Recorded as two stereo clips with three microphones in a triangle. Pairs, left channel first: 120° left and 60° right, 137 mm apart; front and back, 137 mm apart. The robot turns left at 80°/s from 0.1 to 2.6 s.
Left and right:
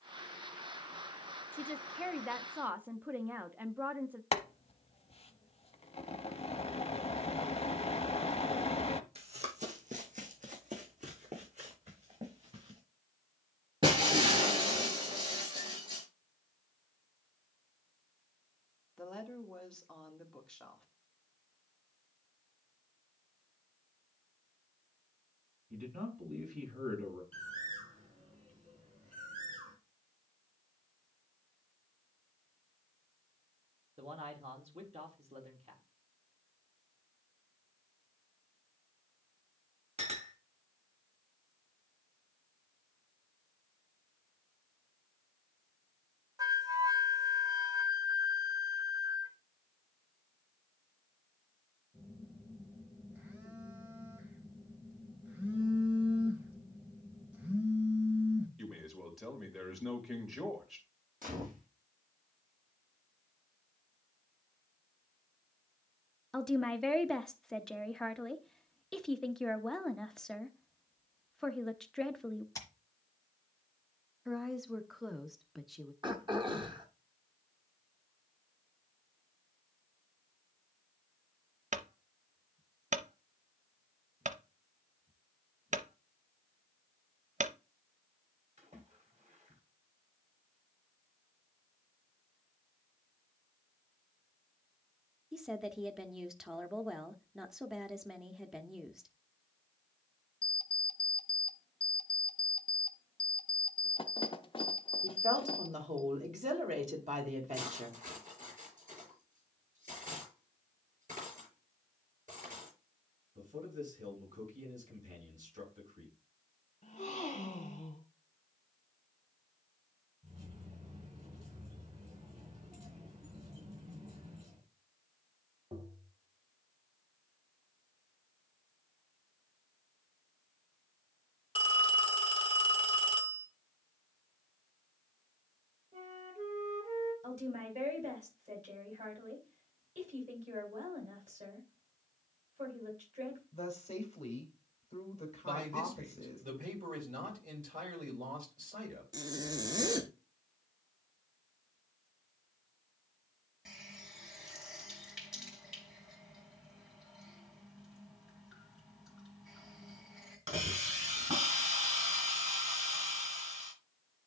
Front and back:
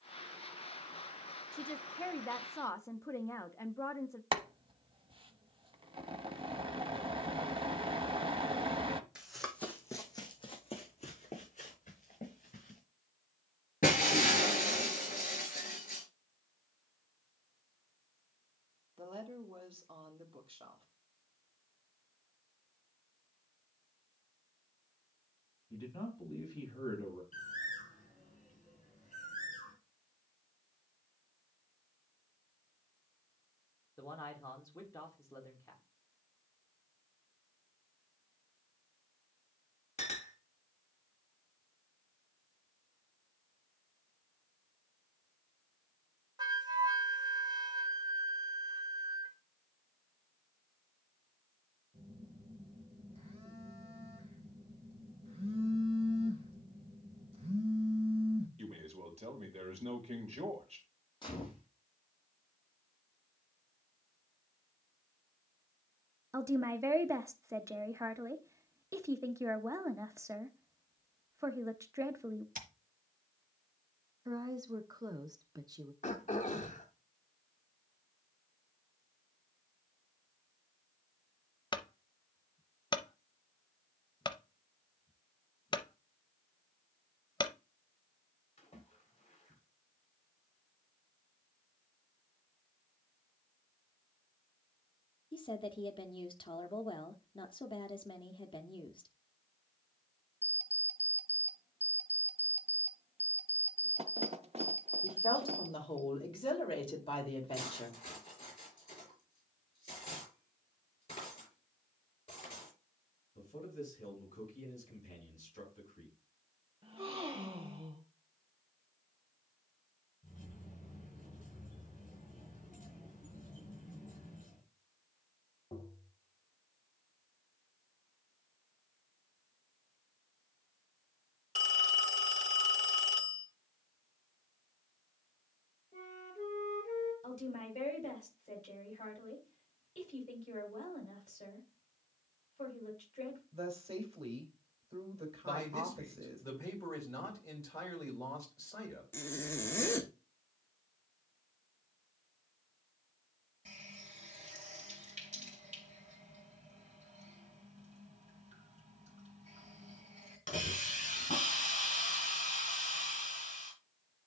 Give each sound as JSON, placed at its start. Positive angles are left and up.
{"t": 1.5, "sound": "a woman speaking", "azimuth_deg": 75, "distance_m": 0.6}
{"t": 4.3, "sound": "boiling", "azimuth_deg": 145, "distance_m": 0.5}
{"t": 9.2, "sound": "running footsteps", "azimuth_deg": -95, "distance_m": 1.4}
{"t": 13.8, "sound": "breaking glass", "azimuth_deg": -10, "distance_m": 3.0}
{"t": 19.0, "sound": "a woman speaking", "azimuth_deg": -160, "distance_m": 1.5}
{"t": 25.7, "sound": "a man speaking", "azimuth_deg": -60, "distance_m": 3.0}
{"t": 27.3, "sound": "a bird", "azimuth_deg": -25, "distance_m": 4.0}
{"t": 34.0, "sound": "a man speaking", "azimuth_deg": -65, "distance_m": 1.9}
{"t": 40.0, "sound": "a clink", "azimuth_deg": -30, "distance_m": 1.0}
{"t": 46.4, "sound": "a flute", "azimuth_deg": -120, "distance_m": 0.7}
{"t": 51.9, "sound": "a phone buzzing", "azimuth_deg": -140, "distance_m": 1.9}
{"t": 58.6, "sound": "a man speaking", "azimuth_deg": -150, "distance_m": 2.5}
{"t": 61.2, "sound": "a gunshot", "azimuth_deg": -55, "distance_m": 3.5}
{"t": 66.3, "sound": "a woman speaking", "azimuth_deg": -160, "distance_m": 0.6}
{"t": 72.5, "sound": "scissors", "azimuth_deg": -175, "distance_m": 1.4}
{"t": 74.2, "sound": "a woman speaking", "azimuth_deg": -150, "distance_m": 0.6}
{"t": 76.0, "sound": "throat clearing", "azimuth_deg": -10, "distance_m": 1.0}
{"t": 81.7, "sound": "a clunk", "azimuth_deg": -55, "distance_m": 0.6}
{"t": 88.6, "sound": "a splash", "azimuth_deg": -35, "distance_m": 3.0}
{"t": 95.3, "sound": "a woman speaking", "azimuth_deg": 25, "distance_m": 0.7}
{"t": 100.4, "sound": "an alarm clock", "azimuth_deg": 160, "distance_m": 0.6}
{"t": 105.0, "sound": "a woman speaking", "azimuth_deg": -45, "distance_m": 2.5}
{"t": 107.5, "sound": "cutlery clinking", "azimuth_deg": -45, "distance_m": 5.5}
{"t": 113.3, "sound": "a man speaking", "azimuth_deg": -35, "distance_m": 5.5}
{"t": 116.8, "sound": "a gasp", "azimuth_deg": 135, "distance_m": 1.5}
{"t": 120.2, "sound": "keys jangling", "azimuth_deg": -25, "distance_m": 4.0}
{"t": 125.7, "sound": "tapping", "azimuth_deg": -30, "distance_m": 0.9}
{"t": 131.6, "sound": "a phone ringing", "azimuth_deg": 160, "distance_m": 1.0}
{"t": 135.9, "sound": "a flute", "azimuth_deg": -35, "distance_m": 5.0}
{"t": 137.2, "sound": "a woman speaking", "azimuth_deg": -35, "distance_m": 3.5}
{"t": 143.5, "sound": "a woman speaking", "azimuth_deg": 145, "distance_m": 2.0}
{"t": 145.4, "sound": "a man speaking", "azimuth_deg": -65, "distance_m": 3.5}
{"t": 149.1, "sound": "a zipper", "azimuth_deg": -55, "distance_m": 0.8}
{"t": 153.7, "sound": "a running tap", "azimuth_deg": -150, "distance_m": 3.0}
{"t": 160.5, "sound": "a hiss", "azimuth_deg": -25, "distance_m": 3.0}